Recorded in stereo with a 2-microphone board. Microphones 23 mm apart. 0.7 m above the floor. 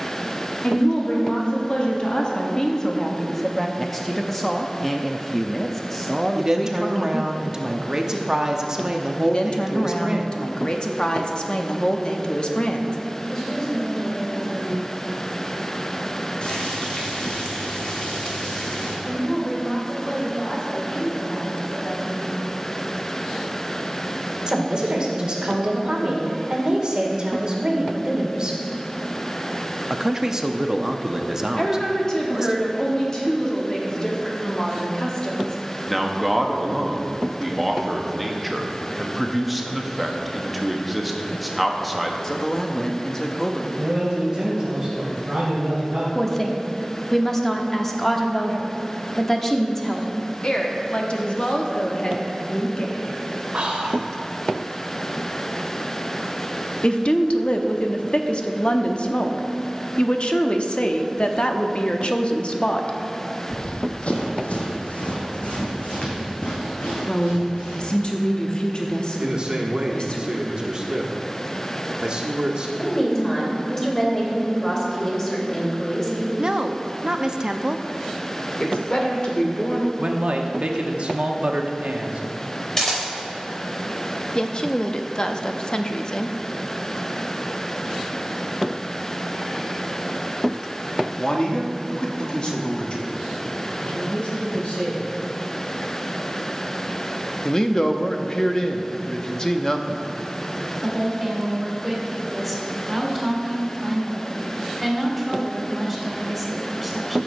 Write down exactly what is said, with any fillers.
And you will bring lots of pleasure to us by being so happy, said right next to the saw. And in a few minutes, the saw he then turned around, and to my great surprise, explained the whole thing to his friend. To my great surprise, explained the whole thing to his friend. Some visitors have just called in the lobby, and they say the town is ringing with the news. A country so little opulent as ours. I remember to have heard of only two little things different from modern customs. Now God alone, the author of nature, can produce an effect into existence outside. So the lad went and took over. Poor thing. We must not ask aught about her, but that she needs help. Eric liked it as well as though it had been gay. If doomed to live within the thickest of London smoke, you would surely say that that would be your chosen spot. Raoul, I seem to read your future best. In the same way, Mister Mister Smith. I see where it's... In the meantime, Mister Bentley will be prosecuting certain inquiries. No, not Miss Temple. It's better to be born when light, make it in small buttered pans. The accumulated dust of centuries, eh? Juanita, quit looking so overjoyed. He leaned over and peered in, but he could see nothing. The whole family were quick to listen without talking, and not troubled with much delicate perception.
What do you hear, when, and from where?
0.6 s a woman speaking: 60° left (ahead or behind), 1.7 m; by 3.7 s centre (ahead or behind), 0.9 m
3.8 s a man speaking: 10° left (ahead or behind), 0.5 m
6.3 s a woman speaking: 25° right (ahead or behind), 0.8 m
9.2 s a woman speaking: 45° left (ahead or behind), 0.9 m
13.2 s a woman speaking: 25° left (ahead or behind), 3.5 m
16.4 s boiling: 50° left (ahead or behind), 2 m
19.1 s a woman speaking: 30° left (ahead or behind), 3 m
24.5 s a woman speaking: 35° right (ahead or behind), 2 m
29.9 s a man speaking: 25° right (ahead or behind), 0.7 m
31.6 s a woman speaking: 30° left (ahead or behind), 1.7 m
35.9 s a man speaking: centre (ahead or behind), 1.0 m
42.2 s a man speaking: 25° left (ahead or behind), 0.8 m
43.8 s a man speaking: 25° right (ahead or behind), 3 m
46.1 s a woman speaking: 15° left (ahead or behind), 1.0 m
50.4 s a woman speaking: 45° left (ahead or behind), 1.1 m
53.5 s whispering: 50° right (ahead or behind), 3 m
56.8 s a woman speaking: 50° left (ahead or behind), 0.8 m
63.5 s running footsteps: 50° left (ahead or behind), 1.2 m; by 68.1 s 70° left (ahead or behind), 4 m
67.1 s a woman speaking: 40° left (ahead or behind), 0.9 m
69.2 s a man speaking: 45° right (ahead or behind), 1.3 m
72.8 s a woman speaking: 20° left (ahead or behind), 2.5 m
76.4 s a woman speaking: 35° right (ahead or behind), 0.6 m
78.6 s a woman speaking: 50° left (ahead or behind), 2 m
80.0 s a man speaking: 55° right (ahead or behind), 1.0 m
82.8 s a camera shutter: 25° left (ahead or behind), 3 m
84.3 s a woman speaking: 35° left (ahead or behind), 0.6 m
91.2 s a man speaking: 45° left (ahead or behind), 1.5 m
93.8 s a man speaking: 80° left, 3.5 m
97.5 s a man speaking: 30° left (ahead or behind), 0.7 m
100.8 s a woman speaking: centre (ahead or behind), 2.5 m